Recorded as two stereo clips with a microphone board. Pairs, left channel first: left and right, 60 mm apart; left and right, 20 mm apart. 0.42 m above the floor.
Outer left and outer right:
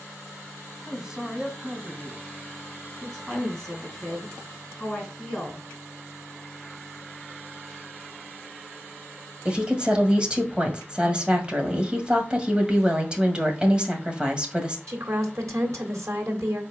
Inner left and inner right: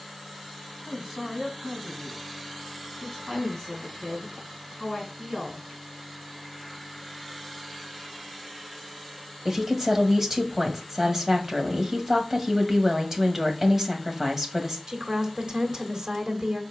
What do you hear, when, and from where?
0.9 s a man speaking: 10° right (ahead or behind), 2.5 m
3.0 s a woman speaking: 10° left (ahead or behind), 5 m
9.4 s a woman speaking: 15° right (ahead or behind), 1.8 m
14.9 s a woman speaking: 50° right (ahead or behind), 1.7 m